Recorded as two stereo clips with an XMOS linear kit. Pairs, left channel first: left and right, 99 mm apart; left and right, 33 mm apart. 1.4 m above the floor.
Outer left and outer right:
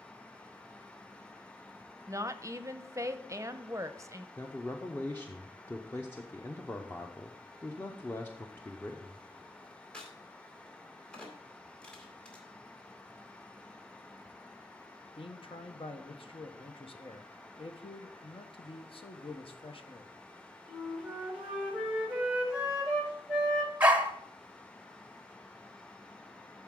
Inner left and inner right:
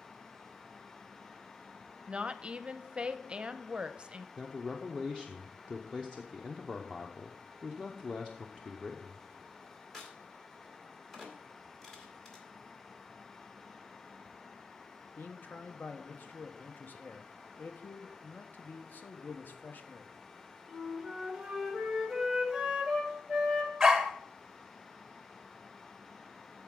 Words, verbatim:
Not even faith and works. In now the revelation, though placed at the end of our Bible, was not the last book to be written. Being tried by a mixture of anxious air, they appear not to be so good as fresh air.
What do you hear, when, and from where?
2.1 s a woman speaking: 30° right (ahead or behind), 0.6 m
4.4 s a man speaking: 20° left (ahead or behind), 0.7 m
9.9 s a crack: 10° left (ahead or behind), 2 m
15.2 s a man speaking: 65° left (ahead or behind), 0.9 m
20.7 s a flute: 10° right (ahead or behind), 2 m
23.8 s a dog barking: 15° right (ahead or behind), 1.2 m